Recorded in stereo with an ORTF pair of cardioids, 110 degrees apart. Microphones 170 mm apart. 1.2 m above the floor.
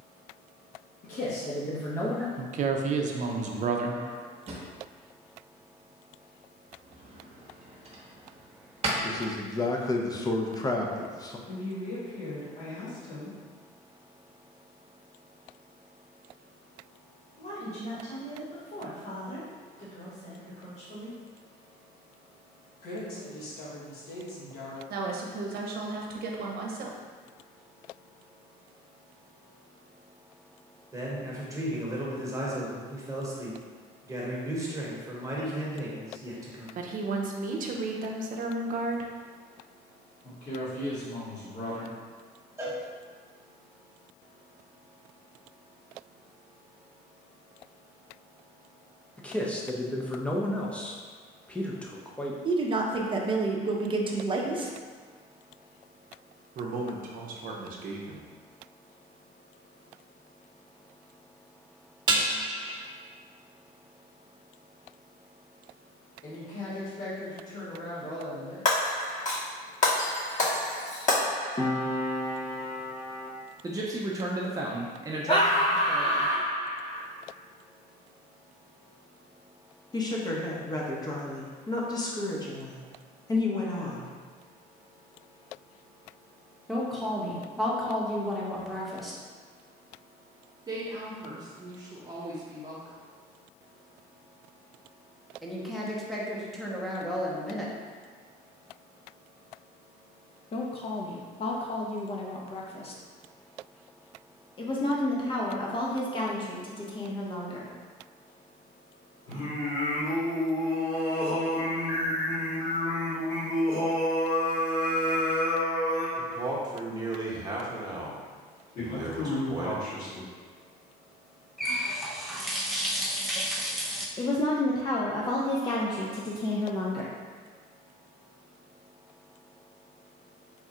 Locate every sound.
1.0 s a man speaking: 50° left, 1.1 m; by 2.3 s straight ahead, 0.9 m
2.4 s a man speaking: 50° right, 0.6 m
4.5 s a drawer: 40° right, 1.0 m
9.0 s a man speaking: 20° left, 0.6 m
11.5 s a woman speaking: 45° left, 1.9 m
17.4 s a woman speaking: 40° left, 1.7 m
22.8 s a woman speaking: 65° left, 1.6 m
24.9 s a woman speaking: 65° right, 0.8 m
30.9 s a man speaking: 20° right, 1.2 m
36.8 s a woman speaking: 55° right, 0.7 m
40.2 s a man speaking: 45° left, 1.5 m
42.6 s a cowbell: 20° right, 1.3 m
49.2 s a man speaking: 5° left, 0.7 m
52.5 s a woman speaking: 30° right, 0.7 m
56.5 s a man speaking: 55° right, 0.7 m
62.1 s dishes clattering: 30° right, 1.0 m
66.2 s a woman speaking: 50° left, 2.0 m
68.7 s breaking glass: 45° left, 1.5 m
71.6 s a piano: 20° left, 0.7 m
73.6 s a man speaking: 20° right, 0.5 m
75.3 s a scream: 35° left, 1.8 m
79.9 s a woman speaking: 20° left, 1.0 m
86.7 s a woman speaking: straight ahead, 1.0 m
90.7 s a woman speaking: 25° right, 1.0 m
95.4 s a woman speaking: straight ahead, 0.9 m
100.5 s a woman speaking: 35° left, 0.8 m
104.6 s a woman speaking: 30° left, 1.0 m
109.3 s singing: 35° left, 1.4 m
116.2 s a man speaking: 25° right, 1.1 m
118.8 s a man speaking: 55° left, 2.0 m
121.6 s a running tap: straight ahead, 0.6 m
124.2 s a woman speaking: 25° left, 0.5 m